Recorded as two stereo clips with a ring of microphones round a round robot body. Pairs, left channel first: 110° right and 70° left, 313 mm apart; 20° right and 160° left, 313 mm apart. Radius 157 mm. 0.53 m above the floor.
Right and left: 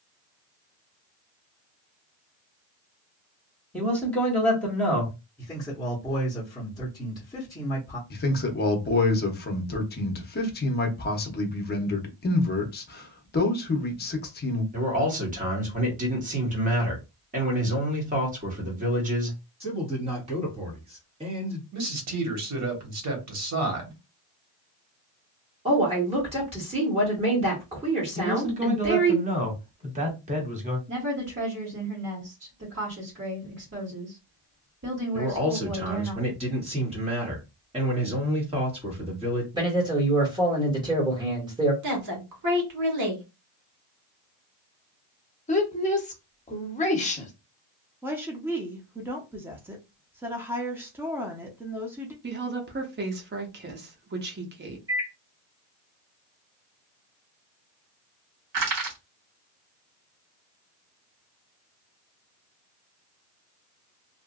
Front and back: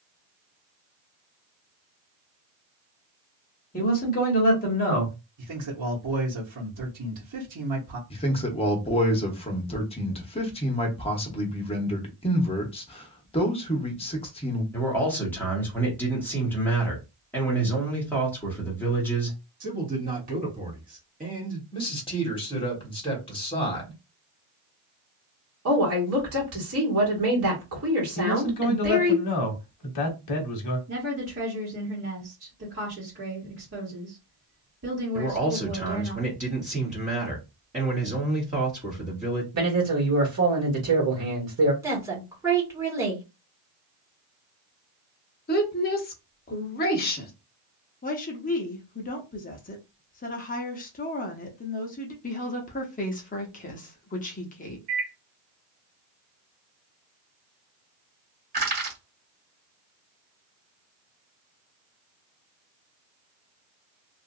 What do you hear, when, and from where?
3.7 s a man speaking: 30° right, 1.2 m
5.4 s a man speaking: 170° left, 1.0 m
8.1 s a man speaking: 80° right, 0.7 m
14.7 s a man speaking: 55° left, 1.3 m
19.6 s a man speaking: 120° left, 1.4 m
21.7 s a man speaking: 50° left, 1.2 m
25.6 s a woman speaking: 135° left, 1.7 m
28.1 s a man speaking: straight ahead, 1.1 m
30.9 s a woman speaking: 115° left, 1.6 m
35.1 s a man speaking: 120° left, 1.4 m
39.5 s a man speaking: 140° left, 1.6 m
41.8 s a woman speaking: 80° left, 1.5 m
45.5 s a woman speaking: 60° right, 0.8 m
48.0 s a woman speaking: 5° right, 0.6 m
52.2 s a woman speaking: 30° left, 0.7 m
54.9 s a microwave: 145° left, 1.3 m
58.5 s crushing: 95° left, 1.6 m